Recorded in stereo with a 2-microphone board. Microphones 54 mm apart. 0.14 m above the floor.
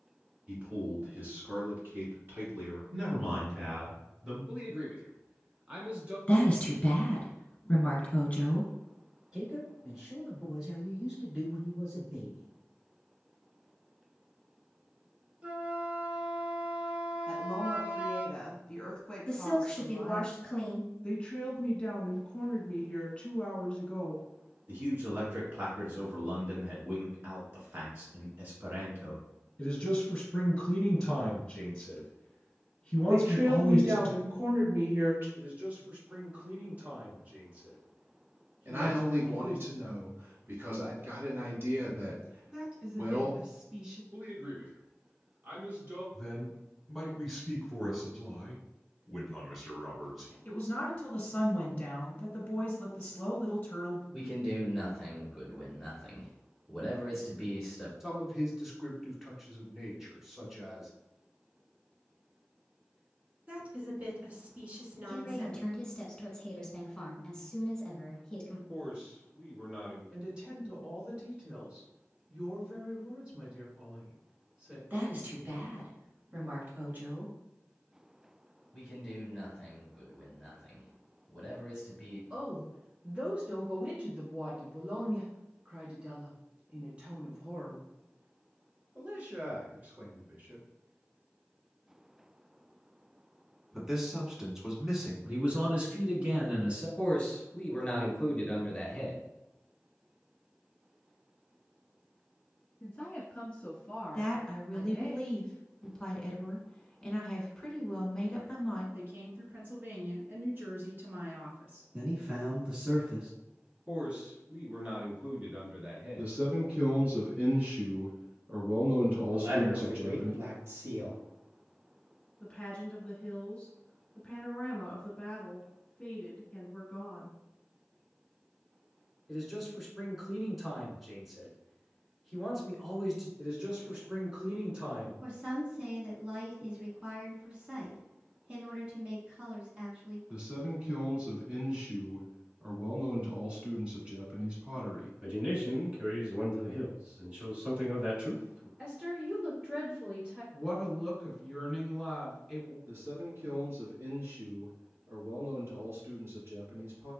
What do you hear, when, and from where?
0.5 s a man speaking: 25° right (ahead or behind), 1.9 m; by 2.8 s 50° right (ahead or behind), 2.5 m
2.9 s a man speaking: 15° right (ahead or behind), 1.5 m
4.5 s a man speaking: 20° right (ahead or behind), 1.5 m
6.3 s a woman speaking: 25° left (ahead or behind), 1.6 m
9.3 s a man speaking: 15° right (ahead or behind), 1.5 m
15.4 s a flute: 30° right (ahead or behind), 0.6 m
17.3 s a woman speaking: 20° left (ahead or behind), 1.2 m
19.3 s a woman speaking: 20° left (ahead or behind), 1.3 m
21.0 s a woman speaking: 20° left (ahead or behind), 1.1 m
24.7 s a man speaking: 40° right (ahead or behind), 1.7 m
29.6 s a man speaking: 10° left (ahead or behind), 1.5 m
33.1 s a woman speaking: 45° right (ahead or behind), 1.9 m
35.4 s a man speaking: 30° right (ahead or behind), 1.3 m
38.6 s a man speaking: 45° right (ahead or behind), 1.9 m
42.5 s a woman speaking: 15° right (ahead or behind), 1.1 m
44.1 s a man speaking: 35° right (ahead or behind), 1.7 m
46.1 s a man speaking: centre (ahead or behind), 1.7 m
50.5 s a woman speaking: 20° left (ahead or behind), 1.1 m
54.1 s a man speaking: 5° right (ahead or behind), 1.2 m
58.0 s a man speaking: 5° right (ahead or behind), 1.2 m
63.5 s a woman speaking: 30° right (ahead or behind), 1.3 m
65.1 s a woman speaking: 15° left (ahead or behind), 1.1 m
68.7 s a man speaking: 25° right (ahead or behind), 1.4 m
70.1 s a woman speaking: 15° right (ahead or behind), 1.7 m
74.9 s a woman speaking: 35° right (ahead or behind), 1.8 m
78.7 s a man speaking: 10° right (ahead or behind), 1.8 m
82.3 s a woman speaking: 25° right (ahead or behind), 1.1 m
89.0 s a man speaking: 30° right (ahead or behind), 1.5 m
93.7 s a man speaking: 5° right (ahead or behind), 1.0 m
95.2 s a man speaking: 20° right (ahead or behind), 1.0 m
97.0 s a man speaking: 10° left (ahead or behind), 1.5 m
102.8 s a woman speaking: 25° left (ahead or behind), 1.4 m
104.1 s a woman speaking: 10° left (ahead or behind), 1.0 m
108.9 s a woman speaking: 40° right (ahead or behind), 1.4 m
111.9 s a man speaking: 20° right (ahead or behind), 1.2 m
113.9 s a man speaking: 20° right (ahead or behind), 1.5 m
116.2 s a man speaking: 30° right (ahead or behind), 1.9 m
119.3 s a man speaking: 50° right (ahead or behind), 1.7 m
122.4 s a woman speaking: 20° left (ahead or behind), 1.7 m
129.3 s a man speaking: centre (ahead or behind), 1.2 m
133.4 s a man speaking: 15° right (ahead or behind), 1.3 m
135.2 s a woman speaking: 20° right (ahead or behind), 1.1 m
140.3 s a man speaking: 20° right (ahead or behind), 1.4 m
145.2 s a man speaking: 20° right (ahead or behind), 1.7 m
148.8 s a woman speaking: 20° right (ahead or behind), 1.5 m
150.5 s a woman speaking: centre (ahead or behind), 1.3 m
152.9 s a man speaking: 50° right (ahead or behind), 1.9 m